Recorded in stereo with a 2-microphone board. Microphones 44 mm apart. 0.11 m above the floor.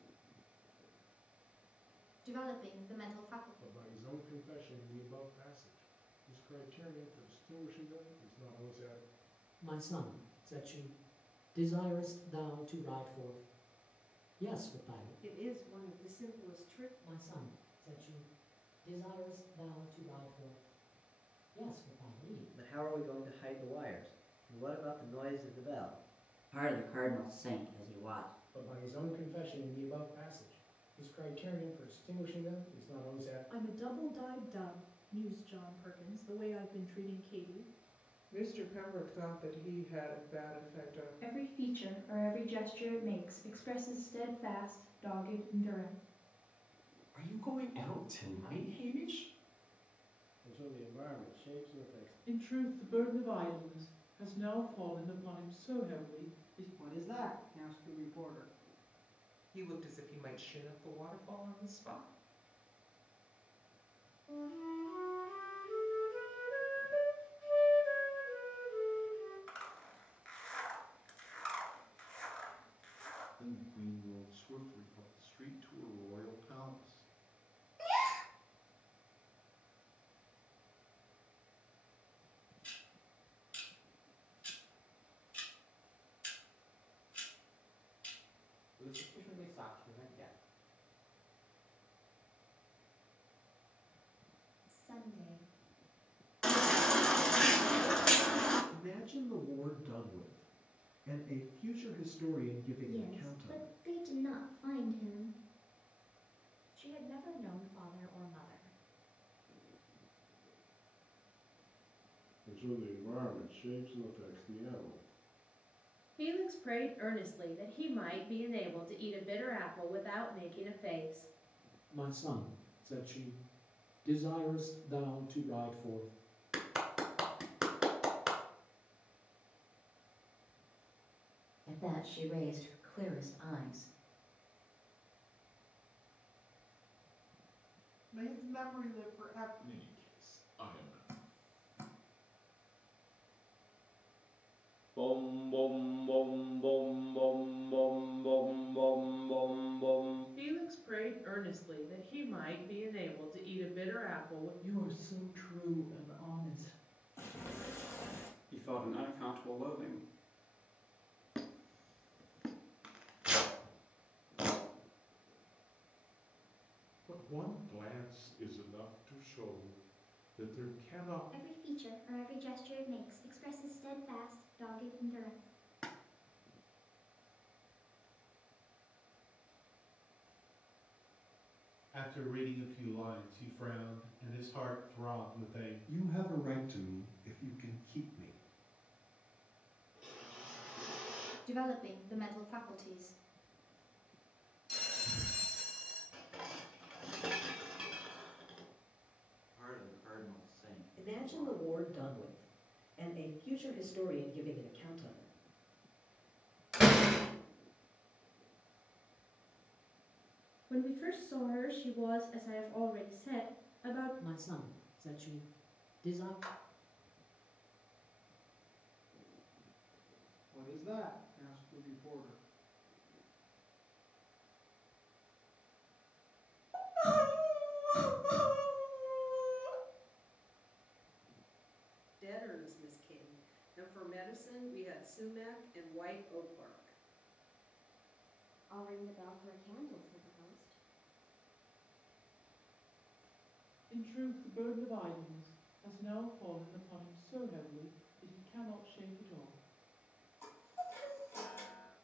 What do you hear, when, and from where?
2.2 s a woman speaking: 5° right (ahead or behind), 1.3 m
3.6 s a man speaking: 15° right (ahead or behind), 1.6 m
9.6 s a man speaking: 15° left (ahead or behind), 1.6 m
15.2 s a woman speaking: 20° right (ahead or behind), 1.2 m
17.0 s a man speaking: 30° left (ahead or behind), 2.5 m
22.5 s a man speaking: 5° right (ahead or behind), 1.2 m
26.5 s a man speaking: 15° right (ahead or behind), 1.7 m
28.5 s a man speaking: 30° left (ahead or behind), 2.5 m
33.5 s a woman speaking: centre (ahead or behind), 1.4 m
38.3 s a woman speaking: 10° left (ahead or behind), 1.8 m
41.2 s a woman speaking: 45° left (ahead or behind), 1.6 m
47.1 s a woman speaking: 15° left (ahead or behind), 2.5 m
50.4 s a man speaking: 5° right (ahead or behind), 1.4 m
52.3 s a woman speaking: 20° left (ahead or behind), 1.9 m
56.8 s a man speaking: 5° right (ahead or behind), 2 m
59.5 s a woman speaking: centre (ahead or behind), 1.3 m
64.3 s a flute: 5° left (ahead or behind), 2 m
69.5 s a zipper: 20° left (ahead or behind), 1.0 m
73.4 s a man speaking: 20° left (ahead or behind), 1.1 m
77.8 s a gasp: 5° left (ahead or behind), 1.4 m
82.6 s ticking: 30° left (ahead or behind), 1.6 m
88.8 s a man speaking: 20° left (ahead or behind), 2.5 m
94.7 s a woman speaking: 5° left (ahead or behind), 3 m
96.4 s a baby crying: 15° left (ahead or behind), 0.6 m
98.7 s a man speaking: 15° right (ahead or behind), 1.3 m
102.8 s a woman speaking: 5° left (ahead or behind), 1.3 m
106.8 s a woman speaking: 5° right (ahead or behind), 1.2 m
112.5 s a man speaking: 10° right (ahead or behind), 2.5 m
116.2 s a woman speaking: 25° left (ahead or behind), 1.4 m
121.9 s a man speaking: 35° left (ahead or behind), 1.6 m
126.5 s a clap: 10° right (ahead or behind), 0.9 m
131.7 s a woman speaking: 5° left (ahead or behind), 2.5 m
138.1 s a woman speaking: 10° right (ahead or behind), 2.5 m
139.6 s a man speaking: 20° left (ahead or behind), 1.1 m
141.1 s dripping: 55° right (ahead or behind), 0.6 m
145.0 s singing: 20° left (ahead or behind), 0.7 m
150.4 s a woman speaking: 10° left (ahead or behind), 1.4 m
154.6 s a woman speaking: 40° left (ahead or behind), 2 m
157.2 s crumpling: 70° left (ahead or behind), 1.0 m
158.5 s a man speaking: 5° left (ahead or behind), 2.0 m
161.3 s a squeak: 10° left (ahead or behind), 0.5 m
162.8 s tearing paper: 20° right (ahead or behind), 0.9 m
167.1 s a man speaking: 15° left (ahead or behind), 1.5 m
171.3 s a woman speaking: 20° left (ahead or behind), 1.7 m
175.8 s a splash: 20° left (ahead or behind), 0.7 m
181.9 s a man speaking: 25° left (ahead or behind), 3 m
185.9 s a man speaking: 40° left (ahead or behind), 1.7 m
189.9 s a whoosh: 10° right (ahead or behind), 2.5 m
191.5 s a woman speaking: 25° left (ahead or behind), 1.6 m
194.7 s a bell: centre (ahead or behind), 2.5 m
196.1 s dishes clattering: 15° right (ahead or behind), 0.9 m
199.6 s a man speaking: 15° left (ahead or behind), 1.5 m
201.0 s a man speaking: 15° left (ahead or behind), 2.5 m
206.7 s a door slam: centre (ahead or behind), 1.5 m
210.7 s a woman speaking: 35° left (ahead or behind), 1.5 m
214.2 s a man speaking: 20° left (ahead or behind), 1.2 m
216.4 s a clap: 5° left (ahead or behind), 1.5 m
220.5 s a man speaking: centre (ahead or behind), 1.9 m
226.7 s crying: 25° left (ahead or behind), 1.1 m
232.2 s a woman speaking: 15° left (ahead or behind), 1.5 m
238.7 s a woman speaking: 5° left (ahead or behind), 1.8 m
243.9 s a woman speaking: 35° left (ahead or behind), 2 m
250.4 s a chime: 65° left (ahead or behind), 1.7 m